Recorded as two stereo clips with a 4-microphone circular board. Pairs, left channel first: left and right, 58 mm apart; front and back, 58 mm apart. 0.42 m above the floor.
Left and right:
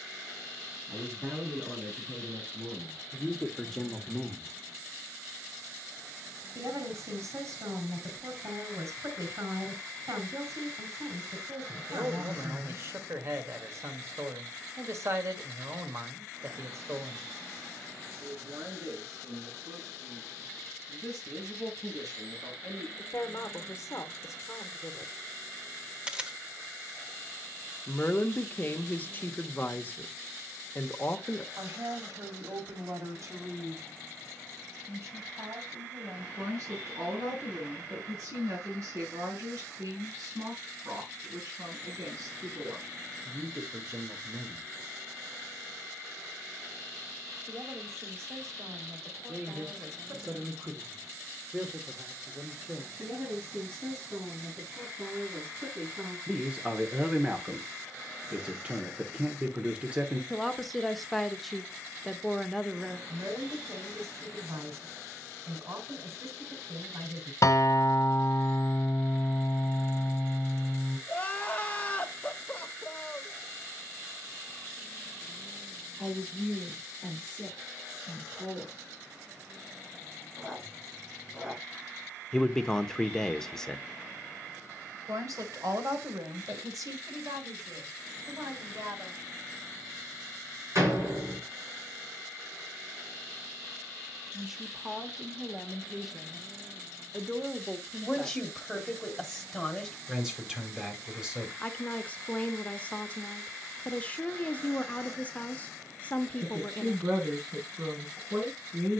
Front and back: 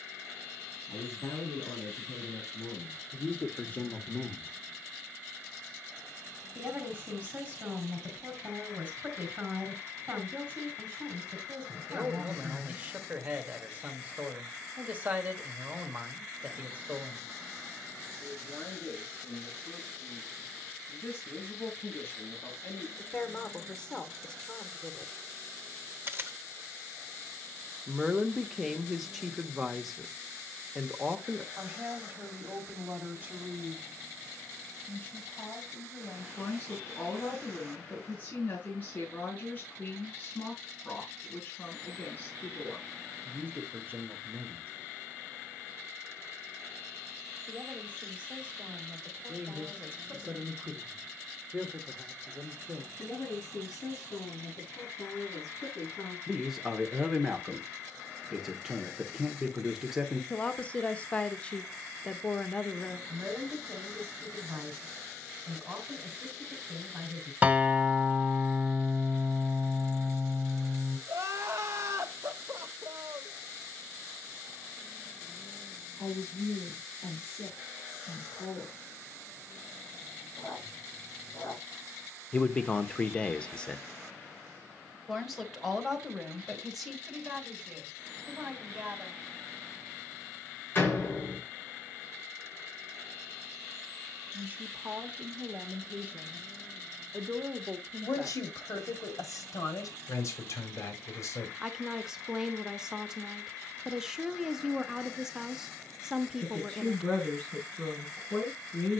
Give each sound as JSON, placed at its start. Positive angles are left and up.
{"t": 0.9, "sound": "a man speaking", "azimuth_deg": -35, "distance_m": 5.0}
{"t": 3.1, "sound": "a man speaking", "azimuth_deg": 10, "distance_m": 1.3}
{"t": 6.5, "sound": "a woman speaking", "azimuth_deg": -115, "distance_m": 4.0}
{"t": 11.9, "sound": "a man speaking", "azimuth_deg": -120, "distance_m": 1.4}
{"t": 18.2, "sound": "a man speaking", "azimuth_deg": -55, "distance_m": 5.5}
{"t": 23.0, "sound": "a woman speaking", "azimuth_deg": 75, "distance_m": 1.1}
{"t": 26.1, "sound": "a camera shutter", "azimuth_deg": -155, "distance_m": 0.9}
{"t": 27.9, "sound": "a woman speaking", "azimuth_deg": 100, "distance_m": 0.8}
{"t": 31.6, "sound": "a woman speaking", "azimuth_deg": -120, "distance_m": 2.0}
{"t": 34.9, "sound": "a woman speaking", "azimuth_deg": -55, "distance_m": 2.5}
{"t": 36.4, "sound": "a woman speaking", "azimuth_deg": -60, "distance_m": 5.0}
{"t": 43.2, "sound": "a man speaking", "azimuth_deg": -130, "distance_m": 1.4}
{"t": 47.5, "sound": "a woman speaking", "azimuth_deg": -115, "distance_m": 2.0}
{"t": 49.3, "sound": "a man speaking", "azimuth_deg": -135, "distance_m": 1.4}
{"t": 53.0, "sound": "a woman speaking", "azimuth_deg": -35, "distance_m": 5.0}
{"t": 56.3, "sound": "a man speaking", "azimuth_deg": -105, "distance_m": 1.1}
{"t": 60.3, "sound": "a woman speaking", "azimuth_deg": 5, "distance_m": 0.8}
{"t": 63.1, "sound": "a woman speaking", "azimuth_deg": -115, "distance_m": 3.0}
{"t": 67.4, "sound": "a guitar", "azimuth_deg": 115, "distance_m": 1.3}
{"t": 71.1, "sound": "crying", "azimuth_deg": 150, "distance_m": 0.8}
{"t": 76.0, "sound": "a woman speaking", "azimuth_deg": -35, "distance_m": 5.5}
{"t": 80.4, "sound": "a squeak", "azimuth_deg": -10, "distance_m": 5.0}
{"t": 82.3, "sound": "a man speaking", "azimuth_deg": 25, "distance_m": 0.7}
{"t": 85.1, "sound": "a woman speaking", "azimuth_deg": -90, "distance_m": 1.7}
{"t": 87.1, "sound": "a woman speaking", "azimuth_deg": -115, "distance_m": 3.5}
{"t": 90.8, "sound": "a door slam", "azimuth_deg": -55, "distance_m": 5.0}
{"t": 94.3, "sound": "a woman speaking", "azimuth_deg": -170, "distance_m": 1.1}
{"t": 98.0, "sound": "a woman speaking", "azimuth_deg": 5, "distance_m": 2.0}
{"t": 100.1, "sound": "a man speaking", "azimuth_deg": -10, "distance_m": 2.5}
{"t": 101.6, "sound": "a woman speaking", "azimuth_deg": 110, "distance_m": 1.0}
{"t": 106.4, "sound": "a woman speaking", "azimuth_deg": -60, "distance_m": 4.5}